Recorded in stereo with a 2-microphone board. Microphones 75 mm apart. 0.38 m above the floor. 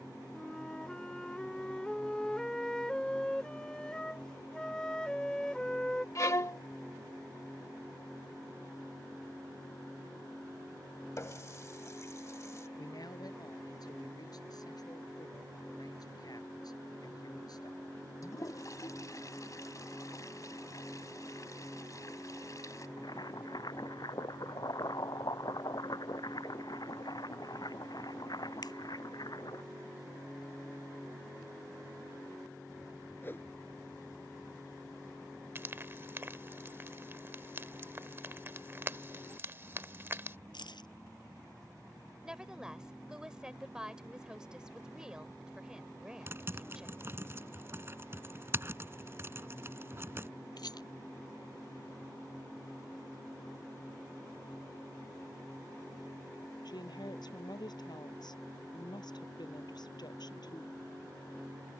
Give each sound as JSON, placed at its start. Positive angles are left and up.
{"t": 0.3, "sound": "a flute", "side_deg": 10}
{"t": 6.2, "sound": "a violin", "side_deg": 45}
{"t": 11.2, "sound": "a running tap", "side_deg": 40}
{"t": 12.8, "sound": "a man speaking", "side_deg": 60}
{"t": 18.2, "sound": "a toilet flushing", "side_deg": 45}
{"t": 23.0, "sound": "boiling", "side_deg": 60}
{"t": 28.6, "sound": "a finger snap", "side_deg": 70}
{"t": 33.2, "sound": "a whoosh", "side_deg": 30}
{"t": 35.5, "sound": "frying", "side_deg": -30}
{"t": 40.5, "sound": "keys jangling", "side_deg": 75}
{"t": 42.2, "sound": "a woman speaking", "side_deg": -10}
{"t": 46.3, "sound": "typing on a keyboard", "side_deg": -35}
{"t": 50.6, "sound": "a rattle", "side_deg": 65}
{"t": 56.6, "sound": "a woman speaking", "side_deg": 70}